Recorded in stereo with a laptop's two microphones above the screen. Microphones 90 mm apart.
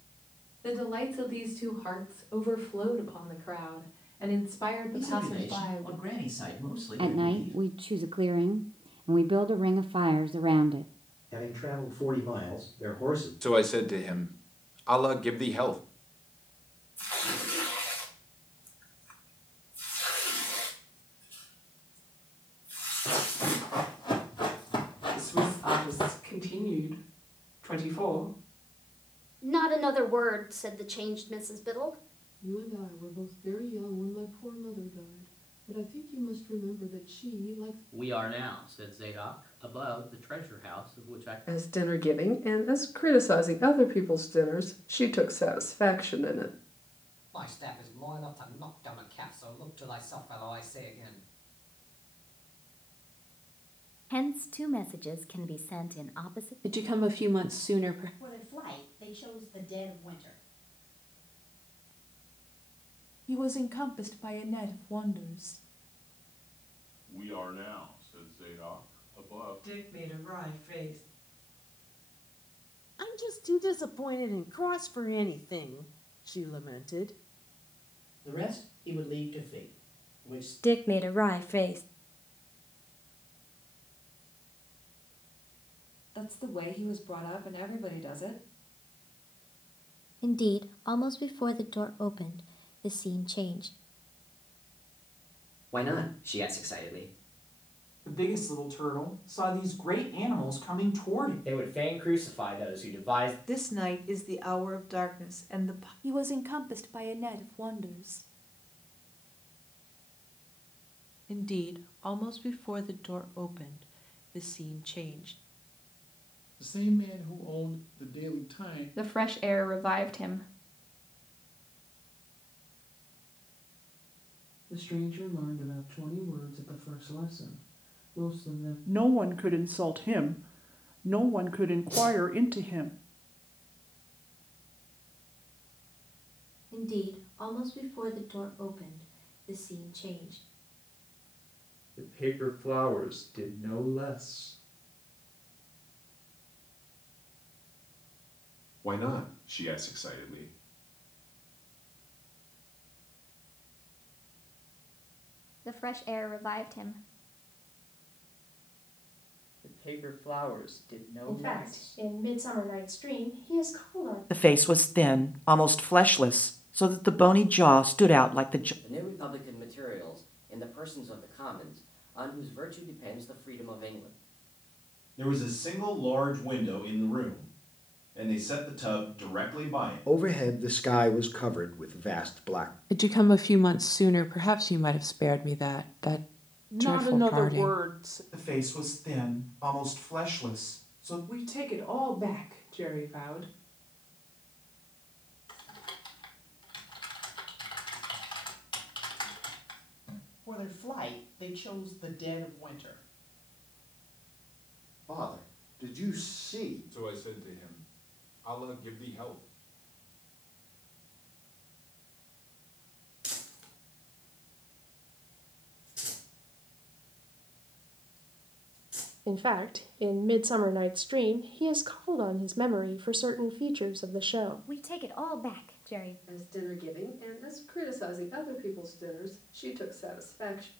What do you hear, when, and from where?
0.6 s a woman speaking: 20° left (ahead or behind), 4.5 m; by 5.9 s 50° left (ahead or behind), 2.5 m
4.9 s a man speaking: 20° left (ahead or behind), 5.5 m
7.0 s a woman speaking: 70° right (ahead or behind), 0.5 m
11.3 s a man speaking: 40° left (ahead or behind), 3.5 m
13.4 s a man speaking: 5° left (ahead or behind), 1.3 m
17.0 s tearing paper: 20° left (ahead or behind), 1.3 m
23.1 s running footsteps: 40° left (ahead or behind), 3.5 m; by 26.1 s 60° left (ahead or behind), 2 m
25.1 s a woman speaking: 25° left (ahead or behind), 6 m
29.4 s a woman speaking: 5° right (ahead or behind), 1.1 m
32.4 s a woman speaking: 15° left (ahead or behind), 5 m
37.9 s a man speaking: centre (ahead or behind), 2 m
41.5 s a woman speaking: 30° left (ahead or behind), 0.9 m
47.3 s a man speaking: 55° left (ahead or behind), 3 m
54.1 s a woman speaking: 20° left (ahead or behind), 0.8 m
56.6 s a woman speaking: 30° right (ahead or behind), 0.6 m
58.2 s a woman speaking: 65° left (ahead or behind), 2.5 m
63.3 s a woman speaking: 25° left (ahead or behind), 1.0 m
67.1 s a man speaking: 30° left (ahead or behind), 6 m
69.6 s a woman speaking: 35° left (ahead or behind), 6.5 m
73.0 s a woman speaking: 45° left (ahead or behind), 0.7 m
78.2 s a man speaking: 55° left (ahead or behind), 2.5 m
80.6 s a woman speaking: 30° left (ahead or behind), 1.0 m
86.2 s a woman speaking: 70° left (ahead or behind), 1.8 m
90.2 s a woman speaking: 55° left (ahead or behind), 0.5 m
95.7 s a man speaking: 25° left (ahead or behind), 2 m
98.0 s a woman speaking: 45° left (ahead or behind), 3.5 m
101.5 s a man speaking: 5° left (ahead or behind), 4.5 m
103.5 s a woman speaking: 5° left (ahead or behind), 1.1 m
106.0 s a woman speaking: 25° right (ahead or behind), 0.7 m
111.3 s a woman speaking: 10° left (ahead or behind), 0.6 m
116.6 s a man speaking: 70° left (ahead or behind), 1.7 m
119.0 s a woman speaking: 5° left (ahead or behind), 0.6 m
124.7 s a woman speaking: 5° left (ahead or behind), 4 m
128.9 s a woman speaking: 20° right (ahead or behind), 0.6 m
131.9 s a whoosh: 15° left (ahead or behind), 1.4 m
136.7 s a woman speaking: 40° left (ahead or behind), 3 m
142.0 s a woman speaking: 5° left (ahead or behind), 3.5 m
148.8 s a man speaking: 45° left (ahead or behind), 2.0 m
155.7 s a woman speaking: 35° left (ahead or behind), 0.6 m
159.6 s a woman speaking: 70° left (ahead or behind), 2 m
161.3 s a woman speaking: 40° left (ahead or behind), 3.5 m
164.3 s a man speaking: 20° left (ahead or behind), 0.5 m
168.8 s a man speaking: 45° left (ahead or behind), 2.5 m
175.2 s a man speaking: 55° left (ahead or behind), 3 m
180.1 s a man speaking: 15° left (ahead or behind), 1.3 m
182.9 s a woman speaking: 40° left (ahead or behind), 0.5 m
186.7 s a woman speaking: 40° right (ahead or behind), 1.0 m
188.3 s a man speaking: 30° left (ahead or behind), 5.5 m
191.3 s a woman speaking: 40° left (ahead or behind), 3.5 m
195.5 s typing on a keyboard: 60° left (ahead or behind), 1.3 m
200.5 s a woman speaking: 80° left, 2 m
205.1 s a man speaking: 35° left (ahead or behind), 3 m
206.9 s a man speaking: 60° left (ahead or behind), 3 m
213.2 s crumpling: 5° right (ahead or behind), 1.9 m
219.3 s a woman speaking: 65° right (ahead or behind), 0.6 m
224.7 s a woman speaking: 25° left (ahead or behind), 0.8 m
226.3 s a woman speaking: 35° left (ahead or behind), 2.5 m